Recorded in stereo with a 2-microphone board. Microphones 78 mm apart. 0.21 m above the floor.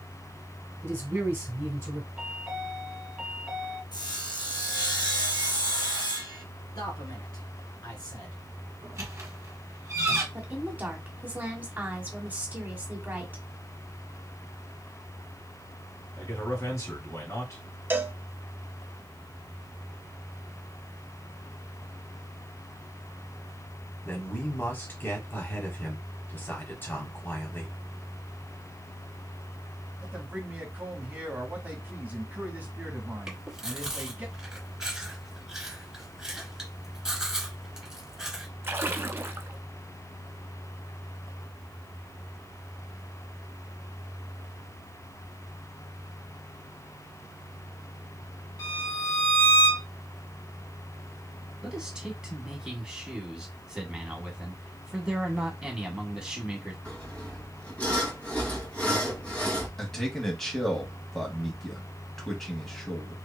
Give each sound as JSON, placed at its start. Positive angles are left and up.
{"t": 0.8, "sound": "a man speaking", "side_deg": -25, "distance_m": 1.3}
{"t": 2.2, "sound": "a chime", "side_deg": -10, "distance_m": 1.8}
{"t": 3.9, "sound": "sawing", "side_deg": 70, "distance_m": 2.0}
{"t": 6.8, "sound": "a man speaking", "side_deg": 65, "distance_m": 2.0}
{"t": 8.8, "sound": "a squeak", "side_deg": -35, "distance_m": 1.4}
{"t": 10.3, "sound": "a woman speaking", "side_deg": -20, "distance_m": 1.3}
{"t": 16.2, "sound": "a man speaking", "side_deg": 45, "distance_m": 2.5}
{"t": 17.9, "sound": "a cowbell", "side_deg": -25, "distance_m": 0.5}
{"t": 24.1, "sound": "a man speaking", "side_deg": 30, "distance_m": 1.5}
{"t": 30.0, "sound": "a man speaking", "side_deg": -20, "distance_m": 1.9}
{"t": 33.3, "sound": "chewing", "side_deg": -10, "distance_m": 1.7}
{"t": 38.6, "sound": "a splash", "side_deg": -30, "distance_m": 0.6}
{"t": 48.6, "sound": "a violin", "side_deg": 60, "distance_m": 2.0}
{"t": 51.6, "sound": "a man speaking", "side_deg": -10, "distance_m": 1.4}
{"t": 56.9, "sound": "sawing", "side_deg": 20, "distance_m": 1.8}
{"t": 59.8, "sound": "a man speaking", "side_deg": 5, "distance_m": 1.4}